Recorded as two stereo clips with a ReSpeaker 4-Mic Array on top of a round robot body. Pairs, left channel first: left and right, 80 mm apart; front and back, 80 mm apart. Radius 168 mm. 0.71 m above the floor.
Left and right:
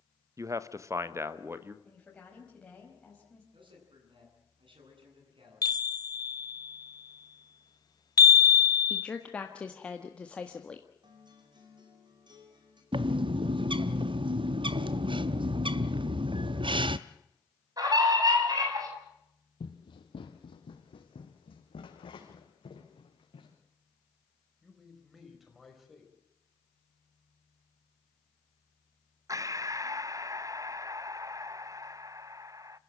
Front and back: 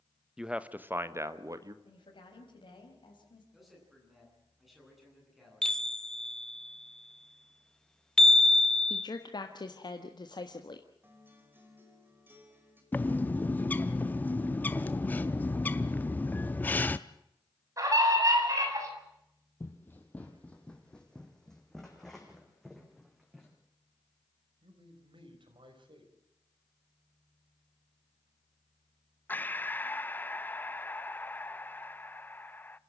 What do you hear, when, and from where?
0.4 s a man speaking: 100° right, 1.3 m; by 1.7 s 145° right, 2 m
1.8 s a woman speaking: 15° left, 4 m
3.5 s a man speaking: 90° right, 10 m
5.6 s a chime: 80° left, 1.3 m
8.9 s a woman speaking: 15° left, 1.7 m
11.0 s a guitar: 115° right, 5 m
12.9 s a bird: 70° right, 0.5 m
17.8 s a scream: 130° right, 8 m
19.6 s running footsteps: 65° left, 1.7 m; by 23.5 s 90° left, 5 m
24.6 s a man speaking: 175° right, 5 m
29.3 s breathing: 60° right, 0.9 m